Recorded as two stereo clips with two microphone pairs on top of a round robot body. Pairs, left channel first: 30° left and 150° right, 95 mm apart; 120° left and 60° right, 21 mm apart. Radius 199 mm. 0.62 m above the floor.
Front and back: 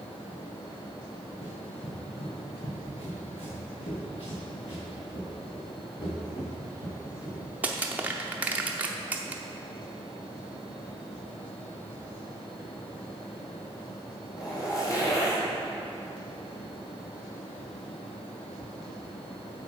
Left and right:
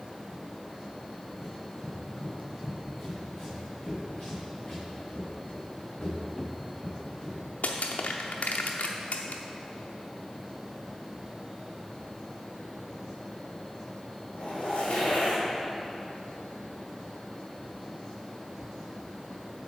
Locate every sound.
1.4 s running footsteps: 10° left, 2.5 m; by 7.4 s 60° left, 6.5 m
7.6 s crushing: 135° left, 0.6 m
14.3 s a zipper: 85° left, 2.5 m